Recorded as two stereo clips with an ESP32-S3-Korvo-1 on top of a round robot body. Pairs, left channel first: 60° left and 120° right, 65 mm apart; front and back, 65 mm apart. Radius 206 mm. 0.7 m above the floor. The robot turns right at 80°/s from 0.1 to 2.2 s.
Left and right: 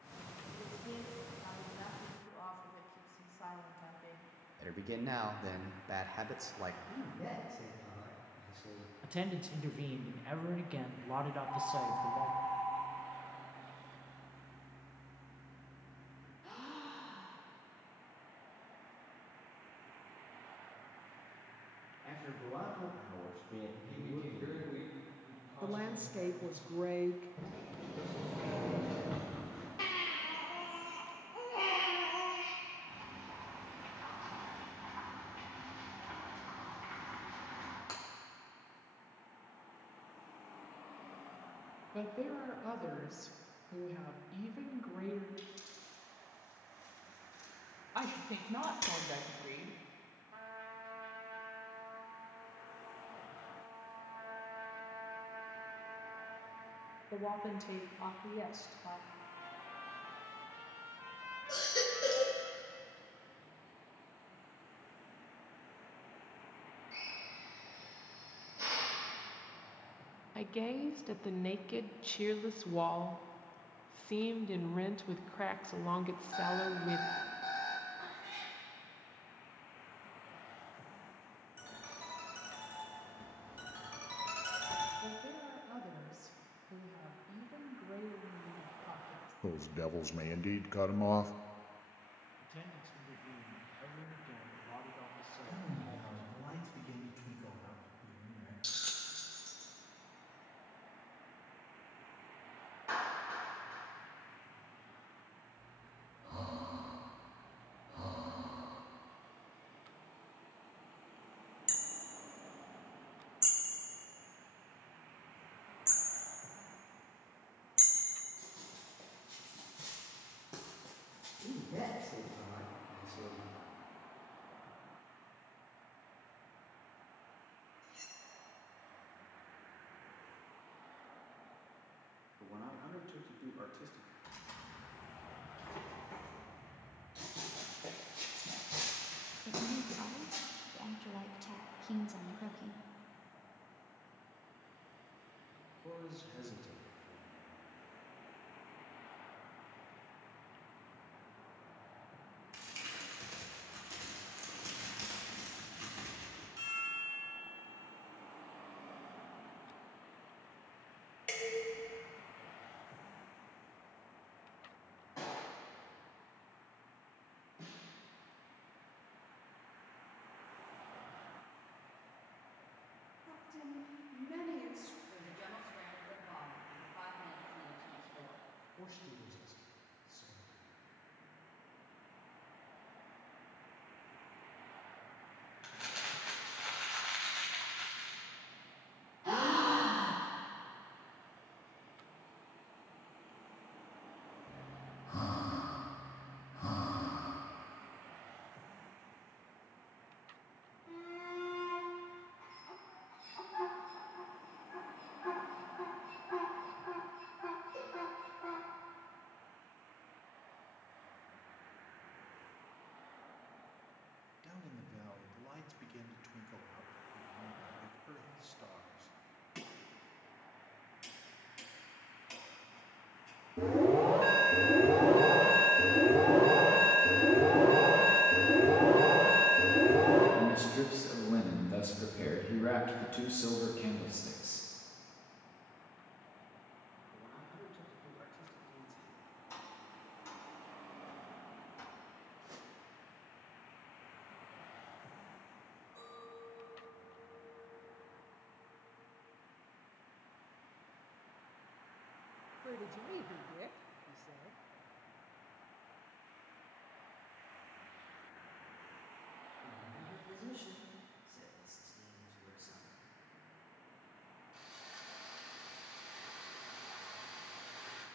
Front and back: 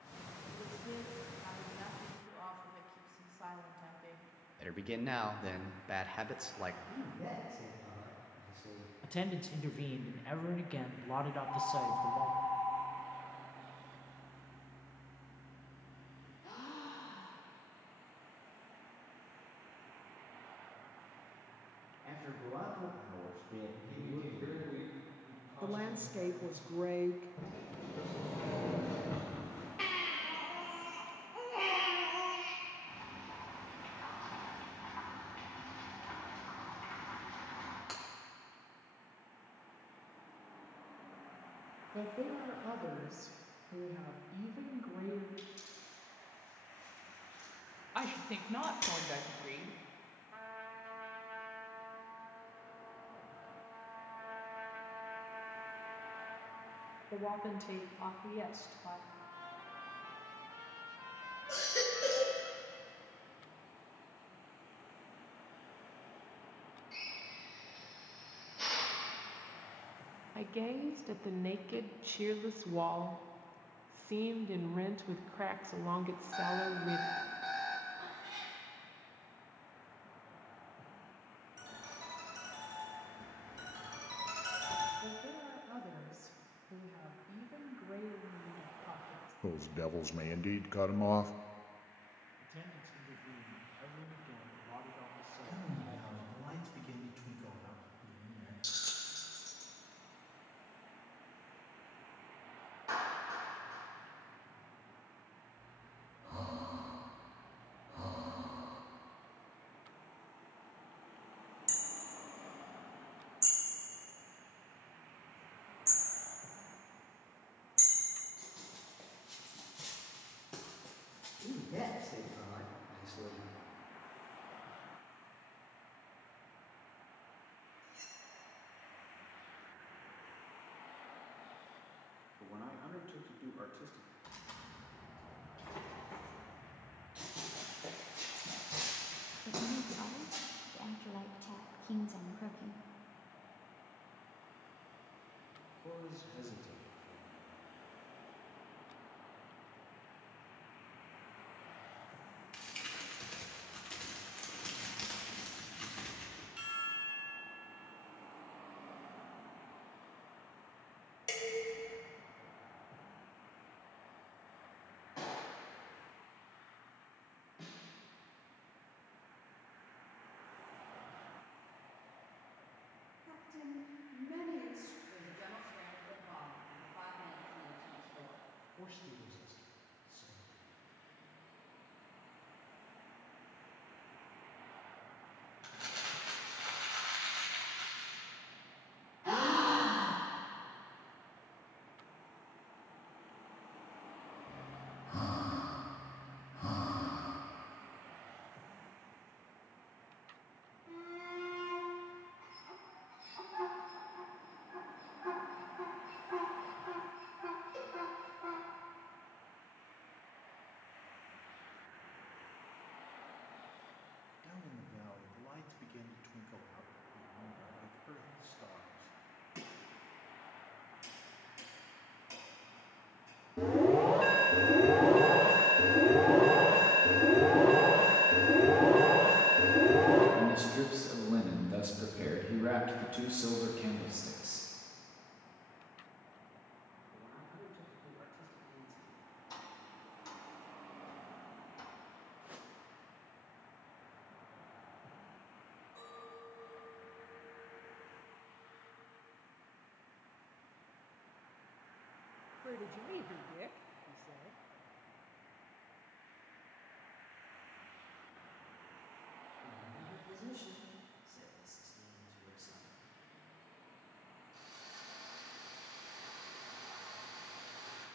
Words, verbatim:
Yes, I have nothing to offer that keeps me silent, I think. Better begin now, then. Bad habits like Attendants intervened and ever and again blotted out the sight of the large. He became very weak and The constantly landscape was gray. But there are others who have even greater. I should think not, Thorndyke agreed. The wapentake acquiesced by. I gazed at the naked, cheerless wall, seamed and rent with cracks along its sallow width. But there are others who have even greater need of pockets. Those devils may indeed cut him off. Attendants intervened and ever and again blotted out the sight. Tell me about it. The lights begin to twinkle out here and there. Even that, said Todd. I said, But when I undertook to do artistic With naked eyes, the afterlight tapped keens on the croaking. Torres hesitated for a moment. Captain, many instruments. There's a general scramble for the bomb and a five-minute key to each door. Force the resistance. Slowly. Down in the valley, the lights began to twinkle out here and there like Earth stars. In the strips of linen thus prepared, he wrapped the two silver candlesticks. But when I undertook to do artistic dancing, Where did you meet her, Dick? He said. Remember her position, said Missus Dean to her son.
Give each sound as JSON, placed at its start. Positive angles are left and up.
{"t": 0.5, "sound": "a woman speaking", "azimuth_deg": -30, "distance_m": 1.6}
{"t": 4.6, "sound": "a man speaking", "azimuth_deg": -100, "distance_m": 0.7}
{"t": 6.9, "sound": "a man speaking", "azimuth_deg": 140, "distance_m": 2.5}
{"t": 9.0, "sound": "a man speaking", "azimuth_deg": -60, "distance_m": 0.9}
{"t": 11.3, "sound": "a phone ringing", "azimuth_deg": -35, "distance_m": 4.0}
{"t": 16.4, "sound": "a gasp", "azimuth_deg": -25, "distance_m": 1.0}
{"t": 22.0, "sound": "a man speaking", "azimuth_deg": 140, "distance_m": 2.5}
{"t": 23.7, "sound": "a man speaking", "azimuth_deg": -145, "distance_m": 3.5}
{"t": 25.6, "sound": "a woman speaking", "azimuth_deg": -155, "distance_m": 0.9}
{"t": 27.4, "sound": "a sliding door", "azimuth_deg": -45, "distance_m": 3.5}
{"t": 29.8, "sound": "a baby crying", "azimuth_deg": 80, "distance_m": 0.5}
{"t": 32.9, "sound": "boiling", "azimuth_deg": -65, "distance_m": 3.5}
{"t": 37.9, "sound": "breaking glass", "azimuth_deg": 90, "distance_m": 1.9}
{"t": 41.9, "sound": "a woman speaking", "azimuth_deg": 155, "distance_m": 1.6}
{"t": 45.4, "sound": "a pop", "azimuth_deg": 45, "distance_m": 3.5}
{"t": 48.0, "sound": "a woman speaking", "azimuth_deg": -110, "distance_m": 1.2}
{"t": 50.3, "sound": "a trumpet", "azimuth_deg": -115, "distance_m": 0.7}
{"t": 57.1, "sound": "a woman speaking", "azimuth_deg": 45, "distance_m": 1.3}
{"t": 59.1, "sound": "a trumpet", "azimuth_deg": -155, "distance_m": 2.0}
{"t": 61.5, "sound": "a baby crying", "azimuth_deg": 50, "distance_m": 0.7}
{"t": 66.9, "sound": "a drill", "azimuth_deg": -85, "distance_m": 2.5}
{"t": 70.3, "sound": "a woman speaking", "azimuth_deg": 130, "distance_m": 0.7}
{"t": 76.3, "sound": "an alarm clock", "azimuth_deg": 90, "distance_m": 0.8}
{"t": 78.0, "sound": "a cat meowing", "azimuth_deg": -160, "distance_m": 0.6}
{"t": 81.6, "sound": "a ringtone", "azimuth_deg": -175, "distance_m": 2.0}
{"t": 85.0, "sound": "a woman speaking", "azimuth_deg": -140, "distance_m": 1.4}
{"t": 89.4, "sound": "a man speaking", "azimuth_deg": 35, "distance_m": 0.5}
{"t": 92.4, "sound": "a man speaking", "azimuth_deg": 130, "distance_m": 1.1}
{"t": 95.4, "sound": "a man speaking", "azimuth_deg": 100, "distance_m": 2.5}
{"t": 98.6, "sound": "a bell", "azimuth_deg": -15, "distance_m": 1.5}
{"t": 102.9, "sound": "a clap", "azimuth_deg": -160, "distance_m": 4.5}
{"t": 105.6, "sound": "breathing", "azimuth_deg": -135, "distance_m": 0.9}
{"t": 111.7, "sound": "hammering", "azimuth_deg": 165, "distance_m": 1.9}
{"t": 118.4, "sound": "running footsteps", "azimuth_deg": -105, "distance_m": 2.5}
{"t": 121.4, "sound": "a man speaking", "azimuth_deg": -85, "distance_m": 3.5}
{"t": 127.8, "sound": "cutlery clinking", "azimuth_deg": 140, "distance_m": 4.0}
{"t": 132.4, "sound": "a man speaking", "azimuth_deg": -125, "distance_m": 1.7}
{"t": 134.2, "sound": "tearing paper", "azimuth_deg": 25, "distance_m": 2.5}
{"t": 137.2, "sound": "running footsteps", "azimuth_deg": -110, "distance_m": 1.7}
{"t": 139.4, "sound": "a woman speaking", "azimuth_deg": -35, "distance_m": 1.2}
{"t": 145.8, "sound": "a man speaking", "azimuth_deg": -30, "distance_m": 1.6}
{"t": 152.5, "sound": "crumpling", "azimuth_deg": -75, "distance_m": 1.3}
{"t": 156.6, "sound": "a chime", "azimuth_deg": -110, "distance_m": 3.0}
{"t": 161.3, "sound": "dishes clattering", "azimuth_deg": -10, "distance_m": 1.2}
{"t": 165.2, "sound": "a gunshot", "azimuth_deg": 20, "distance_m": 0.9}
{"t": 167.6, "sound": "a snare drum", "azimuth_deg": -90, "distance_m": 3.5}
{"t": 173.3, "sound": "a woman speaking", "azimuth_deg": 160, "distance_m": 2.5}
{"t": 175.1, "sound": "a woman speaking", "azimuth_deg": 140, "distance_m": 3.0}
{"t": 178.8, "sound": "a man speaking", "azimuth_deg": 65, "distance_m": 3.5}
{"t": 185.6, "sound": "crumpling", "azimuth_deg": 165, "distance_m": 0.8}
{"t": 189.2, "sound": "a gasp", "azimuth_deg": -130, "distance_m": 2.0}
{"t": 194.5, "sound": "breathing", "azimuth_deg": 35, "distance_m": 3.5}
{"t": 200.9, "sound": "a shout", "azimuth_deg": 135, "distance_m": 2.0}
{"t": 207.7, "sound": "a cowbell", "azimuth_deg": -90, "distance_m": 4.0}
{"t": 214.4, "sound": "a man speaking", "azimuth_deg": -35, "distance_m": 1.3}
{"t": 219.6, "sound": "chopping", "azimuth_deg": 145, "distance_m": 4.5}
{"t": 223.6, "sound": "an alarm", "azimuth_deg": -85, "distance_m": 4.0}
{"t": 230.4, "sound": "a man speaking", "azimuth_deg": 120, "distance_m": 1.6}
{"t": 237.1, "sound": "a man speaking", "azimuth_deg": 145, "distance_m": 4.5}
{"t": 239.5, "sound": "tapping", "azimuth_deg": 10, "distance_m": 1.3}
{"t": 242.4, "sound": "a whoosh", "azimuth_deg": -115, "distance_m": 1.2}
{"t": 245.9, "sound": "a clink", "azimuth_deg": -140, "distance_m": 3.0}
{"t": 252.6, "sound": "a woman speaking", "azimuth_deg": -135, "distance_m": 0.6}
{"t": 259.6, "sound": "a man speaking", "azimuth_deg": -175, "distance_m": 2.0}
{"t": 264.5, "sound": "sawing", "azimuth_deg": 165, "distance_m": 0.8}